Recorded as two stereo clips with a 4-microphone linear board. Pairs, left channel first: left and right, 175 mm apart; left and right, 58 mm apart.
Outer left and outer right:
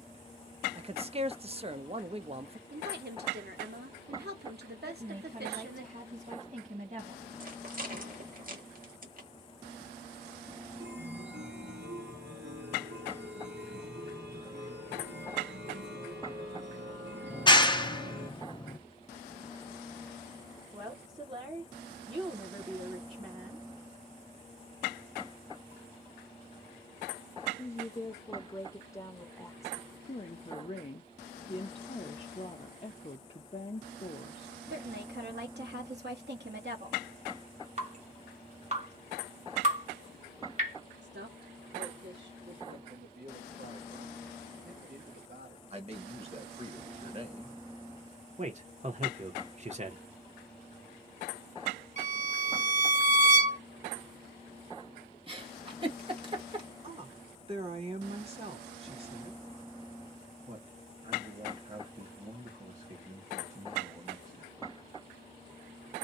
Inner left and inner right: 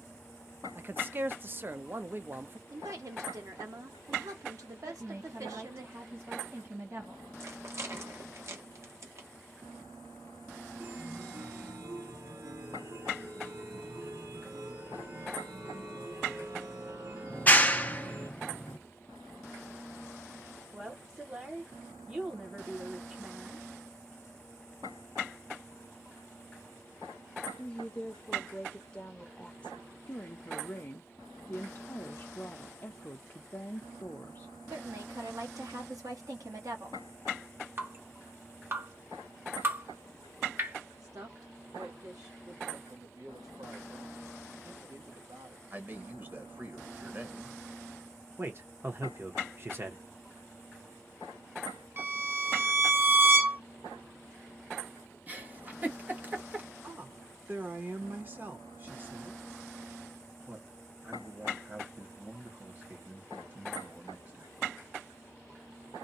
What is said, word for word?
I could scarce discern one wigwam. Invite him to dinner, Emma, and help him to the best and of the fish. I'd like to have his wife think him a devil. Well, said Larry, you'll never be a rich man. You therefore break it down with axes. Hearing her ring, the entire strata echoed to bang doors. Certainly, Cutter liked to have his wife think him a devil. Stuffed whitefish with something to deal with. I may use that freely in your name. Wait, I'll help you, she said. Ah, there I am myself, she said. What? I'm the one who has these wonderful escaping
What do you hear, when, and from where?
0.8 s a man speaking: 35° right (ahead or behind), 0.5 m
2.7 s a woman speaking: 65° right (ahead or behind), 1.2 m
4.8 s a woman speaking: 50° right (ahead or behind), 1.2 m
7.4 s a rattle: 50° right (ahead or behind), 1.0 m
10.8 s a chime: 80° right, 0.9 m
17.3 s a clap: 25° left (ahead or behind), 0.6 m
20.7 s a woman speaking: 30° right (ahead or behind), 0.8 m
27.6 s a woman speaking: 20° left (ahead or behind), 0.7 m
30.1 s a woman speaking: 35° left (ahead or behind), 0.5 m
34.7 s a woman speaking: 75° right (ahead or behind), 1.4 m
37.8 s dripping: 40° right (ahead or behind), 1.7 m
41.0 s a woman speaking: 85° right, 1.2 m
42.9 s a man speaking: 70° right (ahead or behind), 1.3 m
45.7 s a man speaking: 35° right (ahead or behind), 1.1 m
48.4 s a man speaking: 40° right (ahead or behind), 0.9 m
52.0 s a violin: 40° right (ahead or behind), 0.8 m
55.3 s a giggle: 30° right (ahead or behind), 1.0 m
56.8 s a woman speaking: 35° right (ahead or behind), 0.9 m
60.5 s a man speaking: 40° right (ahead or behind), 1.2 m